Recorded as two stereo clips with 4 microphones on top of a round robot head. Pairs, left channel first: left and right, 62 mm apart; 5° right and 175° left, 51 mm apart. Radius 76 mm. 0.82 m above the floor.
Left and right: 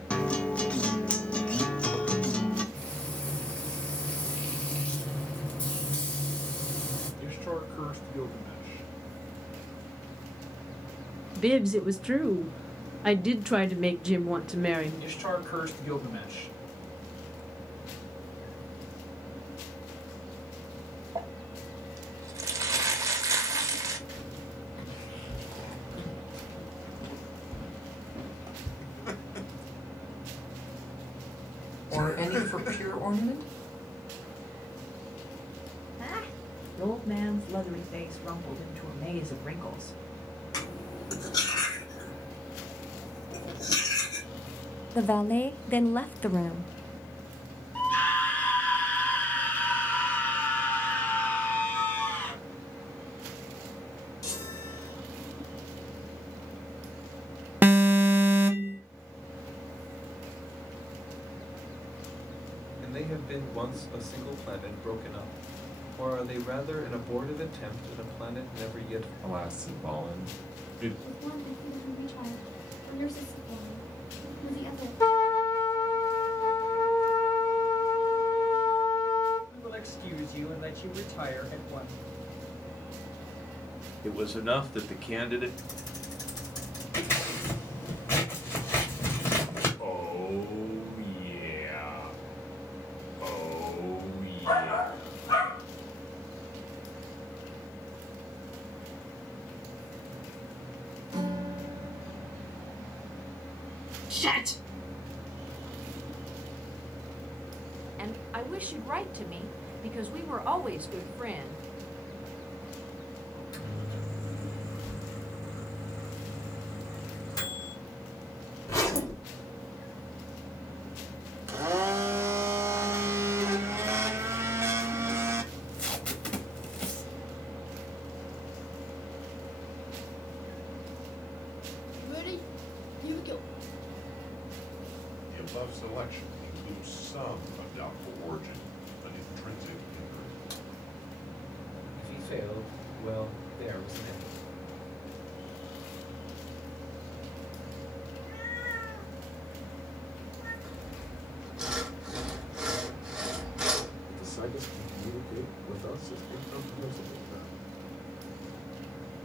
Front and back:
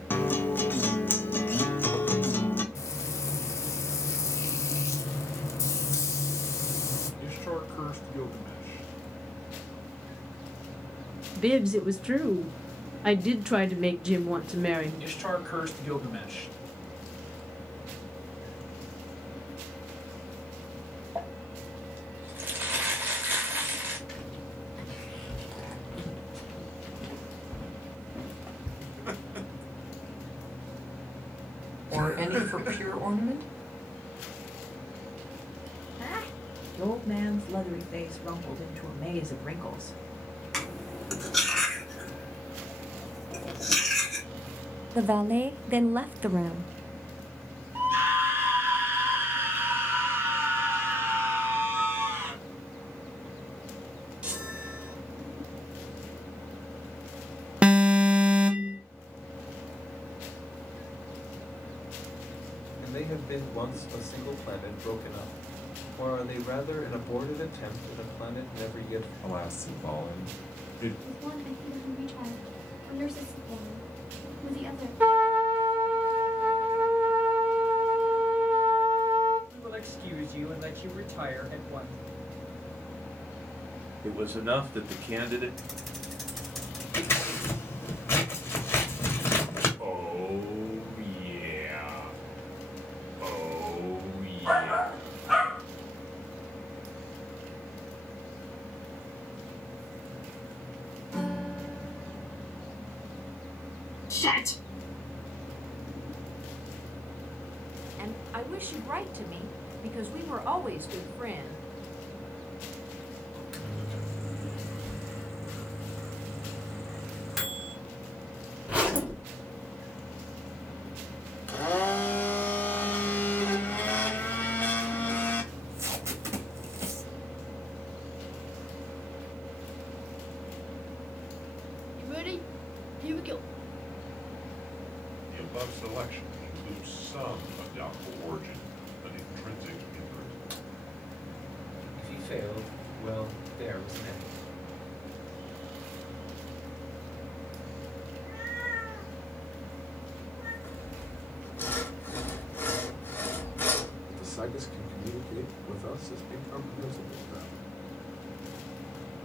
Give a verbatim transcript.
Ishtar cursed Gilgamesh. Bibbs, it was true. I did try to make Jim want to marry me. Ishtar cursed Gilgamesh. Or any for pure ornament? Ah! The old man's leathery face rumpled into a maze of wrinkles. The valet then left the room. And they have been once a single planet broken up. Or are they rather an aborted attempt at a planet never yet, alas, fallen? With one, I think of every child. A nurse's family. With the other. We will excuse you and let you retire at once. It was enough that the candidate. Oh yeah. Oh yeah. Shit! And I wish you'd write to me, because we were always good friends. You ready? Here we go. The above selection includes some of doubtful origin, but intrinsic interest. If he failed, well, there was an end. The scientists can communicate with us as incomprehensible.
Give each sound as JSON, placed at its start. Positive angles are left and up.
{"t": 0.1, "sound": "a guitar", "azimuth_deg": 25, "distance_m": 0.7}
{"t": 2.8, "sound": "frying", "azimuth_deg": 15, "distance_m": 0.6}
{"t": 7.2, "sound": "a man speaking", "azimuth_deg": 30, "distance_m": 1.3}
{"t": 11.4, "sound": "a woman speaking", "azimuth_deg": -150, "distance_m": 0.6}
{"t": 15.0, "sound": "a man speaking", "azimuth_deg": 80, "distance_m": 3.0}
{"t": 21.1, "sound": "crumpling", "azimuth_deg": -130, "distance_m": 0.8}
{"t": 24.1, "sound": "footsteps", "azimuth_deg": 75, "distance_m": 2.0}
{"t": 28.8, "sound": "laughter", "azimuth_deg": 130, "distance_m": 1.3}
{"t": 31.9, "sound": "a woman speaking", "azimuth_deg": 135, "distance_m": 1.5}
{"t": 36.0, "sound": "a woman speaking", "azimuth_deg": 35, "distance_m": 0.9}
{"t": 40.5, "sound": "cutlery clinking", "azimuth_deg": 80, "distance_m": 1.0}
{"t": 45.0, "sound": "a woman speaking", "azimuth_deg": 140, "distance_m": 0.5}
{"t": 47.8, "sound": "a scream", "azimuth_deg": 145, "distance_m": 1.7}
{"t": 54.2, "sound": "a chime", "azimuth_deg": 110, "distance_m": 0.7}
{"t": 57.6, "sound": "an alarm", "azimuth_deg": -135, "distance_m": 0.7}
{"t": 62.8, "sound": "a man speaking", "azimuth_deg": 5, "distance_m": 1.5}
{"t": 69.2, "sound": "a man speaking", "azimuth_deg": -15, "distance_m": 1.1}
{"t": 71.0, "sound": "a woman speaking", "azimuth_deg": 95, "distance_m": 1.7}
{"t": 75.0, "sound": "a trumpet", "azimuth_deg": 120, "distance_m": 0.6}
{"t": 79.5, "sound": "a woman speaking", "azimuth_deg": 135, "distance_m": 1.8}
{"t": 84.0, "sound": "a man speaking", "azimuth_deg": 170, "distance_m": 0.8}
{"t": 85.6, "sound": "typing on a keyboard", "azimuth_deg": 80, "distance_m": 3.0}
{"t": 86.9, "sound": "scissors", "azimuth_deg": 35, "distance_m": 1.5}
{"t": 89.8, "sound": "a man speaking", "azimuth_deg": 125, "distance_m": 2.0}
{"t": 94.5, "sound": "a shout", "azimuth_deg": 85, "distance_m": 1.7}
{"t": 101.1, "sound": "a guitar", "azimuth_deg": -90, "distance_m": 0.5}
{"t": 104.1, "sound": "a shout", "azimuth_deg": -10, "distance_m": 1.5}
{"t": 108.0, "sound": "a woman speaking", "azimuth_deg": -150, "distance_m": 0.8}
{"t": 113.3, "sound": "a microwave", "azimuth_deg": 85, "distance_m": 1.7}
{"t": 118.7, "sound": "a zipper", "azimuth_deg": 115, "distance_m": 2.0}
{"t": 121.5, "sound": "a blender", "azimuth_deg": -50, "distance_m": 1.0}
{"t": 125.5, "sound": "tape being pulled", "azimuth_deg": 160, "distance_m": 1.2}
{"t": 132.0, "sound": "a child speaking", "azimuth_deg": 105, "distance_m": 0.7}
{"t": 135.3, "sound": "a man speaking", "azimuth_deg": 125, "distance_m": 2.5}
{"t": 140.5, "sound": "a crack", "azimuth_deg": 115, "distance_m": 2.0}
{"t": 142.0, "sound": "a man speaking", "azimuth_deg": 90, "distance_m": 2.5}
{"t": 148.2, "sound": "a cat meowing", "azimuth_deg": 135, "distance_m": 2.5}
{"t": 150.6, "sound": "sawing", "azimuth_deg": -20, "distance_m": 0.9}
{"t": 154.1, "sound": "a man speaking", "azimuth_deg": 95, "distance_m": 2.5}